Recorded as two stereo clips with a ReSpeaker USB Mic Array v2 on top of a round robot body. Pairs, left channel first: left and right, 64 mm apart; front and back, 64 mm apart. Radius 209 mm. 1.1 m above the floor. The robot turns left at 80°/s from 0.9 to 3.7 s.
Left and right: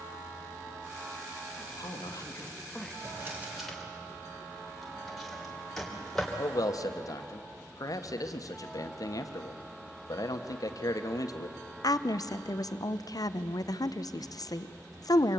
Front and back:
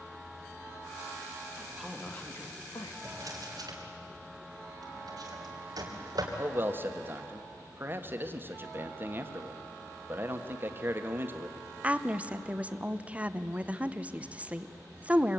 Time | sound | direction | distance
1.6 | a man speaking | 110° left | 3 m
3.0 | a drawer | 130° right | 3 m
6.4 | a man speaking | 120° left | 1.4 m
11.8 | a woman speaking | 110° left | 1.0 m